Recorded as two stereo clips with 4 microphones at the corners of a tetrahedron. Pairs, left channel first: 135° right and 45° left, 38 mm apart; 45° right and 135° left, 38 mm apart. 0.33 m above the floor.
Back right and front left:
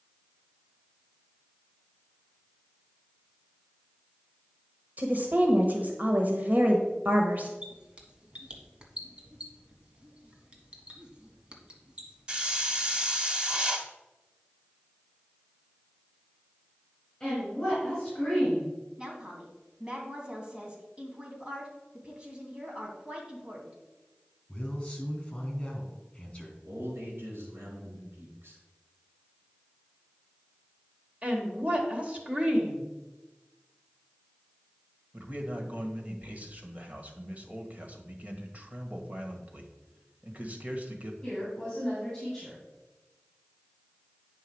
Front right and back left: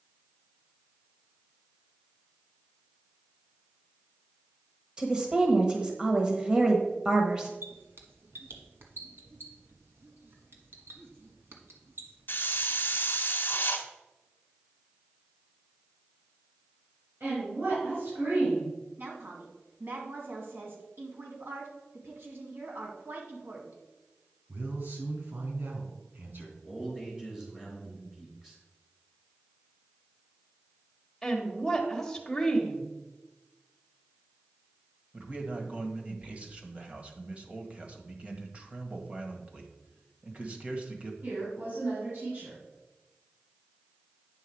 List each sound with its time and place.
5.0 s a woman speaking: 75° left, 1.2 m
7.6 s a squeak: 115° left, 1.4 m
12.3 s a hiss: 20° right, 1.1 m
17.2 s a woman speaking: 155° left, 4 m
19.0 s a woman speaking: 115° left, 2 m
24.5 s a man speaking: 165° left, 4 m
26.6 s a man speaking: 60° left, 3.5 m
31.2 s a woman speaking: 30° left, 1.6 m
35.1 s a man speaking: 90° left, 1.4 m
41.2 s a woman speaking: 150° left, 2.5 m